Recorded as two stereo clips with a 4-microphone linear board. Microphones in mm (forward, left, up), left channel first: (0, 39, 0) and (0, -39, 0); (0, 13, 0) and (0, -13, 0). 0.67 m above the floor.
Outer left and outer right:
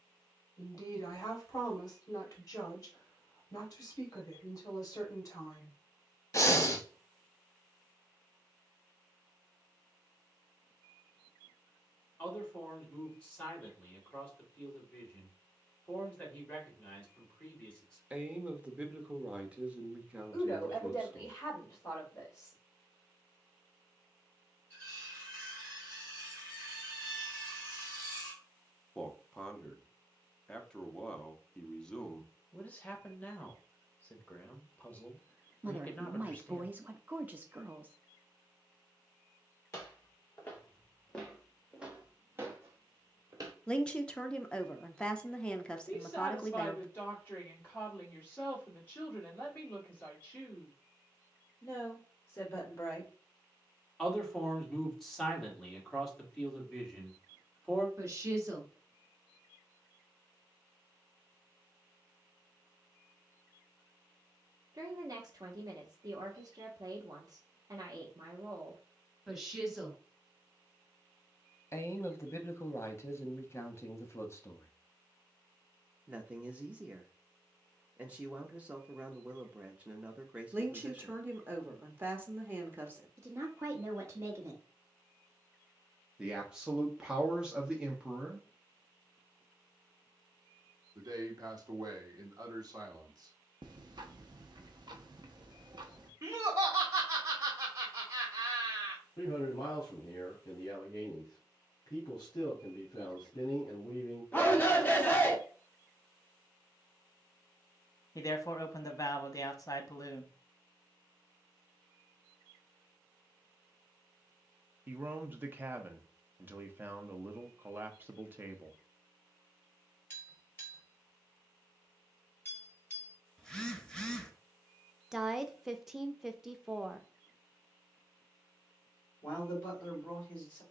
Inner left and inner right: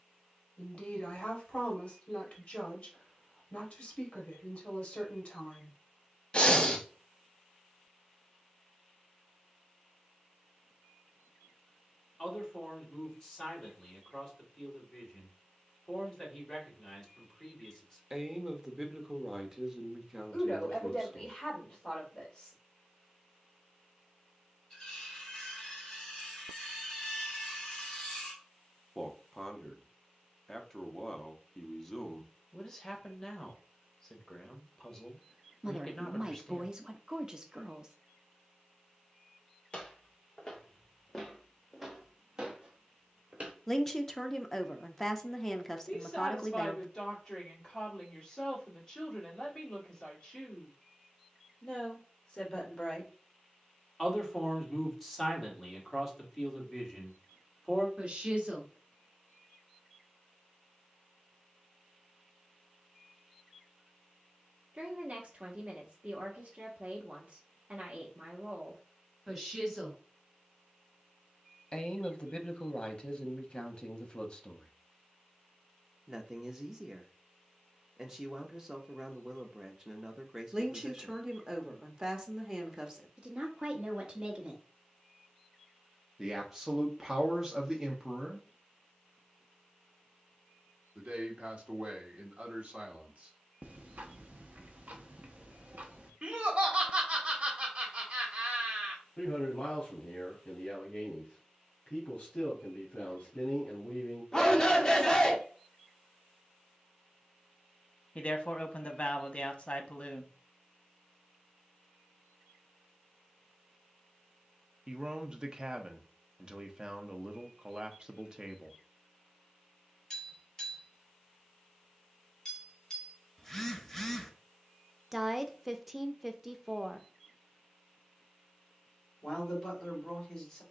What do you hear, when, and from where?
0.6 s a woman speaking: 50° left (ahead or behind), 1.7 m
6.3 s breathing: 40° left (ahead or behind), 0.9 m
12.2 s a man speaking: 20° left (ahead or behind), 2.5 m
18.1 s a man speaking: 15° right (ahead or behind), 0.8 m
20.3 s a woman speaking: 35° left (ahead or behind), 2 m
24.7 s cutlery clinking: 35° left (ahead or behind), 2.5 m
28.9 s a man speaking: 10° left (ahead or behind), 0.8 m
32.5 s a man speaking: 20° left (ahead or behind), 1.0 m
35.6 s a woman speaking: 20° right (ahead or behind), 0.5 m
39.7 s footsteps: 40° left (ahead or behind), 1.8 m; by 43.5 s 55° right (ahead or behind), 1.6 m
43.7 s a woman speaking: 15° left (ahead or behind), 0.6 m
45.9 s a woman speaking: 25° left (ahead or behind), 2 m
51.6 s a woman speaking: 35° left (ahead or behind), 2 m
54.0 s a man speaking: 5° left (ahead or behind), 1.6 m
58.0 s a woman speaking: 40° right (ahead or behind), 1.3 m
64.7 s a woman speaking: 50° right (ahead or behind), 1.1 m
69.3 s a woman speaking: centre (ahead or behind), 1.9 m
71.7 s a man speaking: 35° left (ahead or behind), 0.7 m
76.1 s a man speaking: 15° right (ahead or behind), 0.6 m
80.5 s a woman speaking: 25° right (ahead or behind), 0.8 m
83.2 s a woman speaking: 35° right (ahead or behind), 1.3 m
86.2 s a man speaking: 10° right (ahead or behind), 0.8 m
91.0 s a man speaking: 50° right (ahead or behind), 1.3 m
93.6 s ticking: 65° right (ahead or behind), 0.8 m
96.2 s laughter: 35° right (ahead or behind), 1.4 m
99.2 s a man speaking: 60° left (ahead or behind), 1.4 m
104.3 s a shout: 25° left (ahead or behind), 1.0 m
108.2 s a man speaking: 45° left (ahead or behind), 0.9 m
114.9 s a man speaking: 25° right (ahead or behind), 0.6 m
120.1 s tapping: 25° left (ahead or behind), 1.9 m
123.4 s a phone buzzing: 5° left (ahead or behind), 0.6 m
125.1 s a woman speaking: 5° right (ahead or behind), 0.5 m
129.2 s a man speaking: 20° left (ahead or behind), 2.5 m